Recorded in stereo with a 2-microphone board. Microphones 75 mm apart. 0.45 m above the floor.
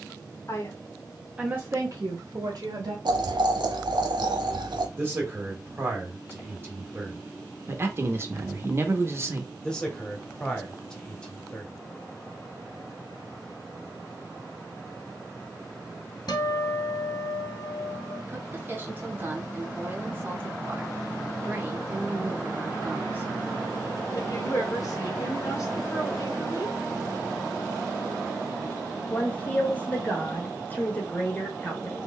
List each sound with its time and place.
0.5 s a woman speaking: 40° left (ahead or behind), 1.1 m; by 3.0 s 60° right (ahead or behind), 2 m
3.0 s boiling: 85° right, 0.7 m
5.0 s a man speaking: 30° right (ahead or behind), 1.6 m
7.7 s a man speaking: 35° right (ahead or behind), 0.8 m
9.6 s a man speaking: 10° left (ahead or behind), 1.1 m
16.3 s a guitar: 70° left (ahead or behind), 1.6 m
18.3 s a woman speaking: 30° right (ahead or behind), 1.1 m
24.1 s a woman speaking: 45° left (ahead or behind), 1.6 m
29.1 s a woman speaking: 20° left (ahead or behind), 1.1 m